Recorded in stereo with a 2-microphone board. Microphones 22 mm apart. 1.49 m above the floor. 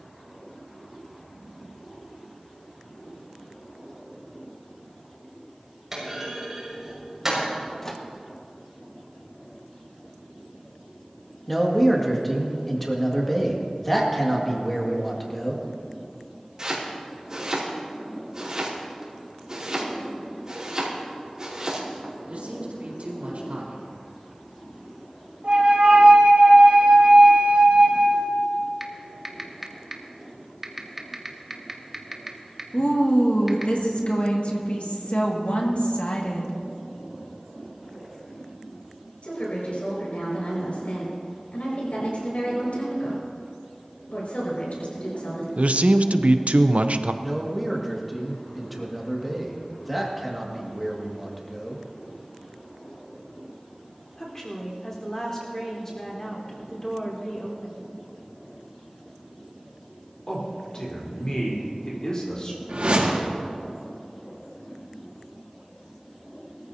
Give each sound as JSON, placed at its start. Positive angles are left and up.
{"t": 5.9, "sound": "a clunk", "side_deg": -15, "distance_m": 6.0}
{"t": 7.8, "sound": "a microwave", "side_deg": 15, "distance_m": 1.3}
{"t": 11.5, "sound": "a man speaking", "side_deg": 5, "distance_m": 2.0}
{"t": 16.6, "sound": "chopping", "side_deg": -35, "distance_m": 3.0}
{"t": 22.2, "sound": "a man speaking", "side_deg": -80, "distance_m": 4.5}
{"t": 25.4, "sound": "a flute", "side_deg": -60, "distance_m": 3.5}
{"t": 28.8, "sound": "typing on a keyboard", "side_deg": -15, "distance_m": 1.3}
{"t": 32.7, "sound": "a woman speaking", "side_deg": 65, "distance_m": 2.0}
{"t": 39.2, "sound": "a woman speaking", "side_deg": 70, "distance_m": 5.5}
{"t": 45.6, "sound": "a man speaking", "side_deg": -80, "distance_m": 0.7}
{"t": 47.2, "sound": "a man speaking", "side_deg": -5, "distance_m": 2.0}
{"t": 54.2, "sound": "a woman speaking", "side_deg": 20, "distance_m": 4.0}
{"t": 60.3, "sound": "a man speaking", "side_deg": 35, "distance_m": 4.0}
{"t": 62.7, "sound": "a whoosh", "side_deg": -65, "distance_m": 1.7}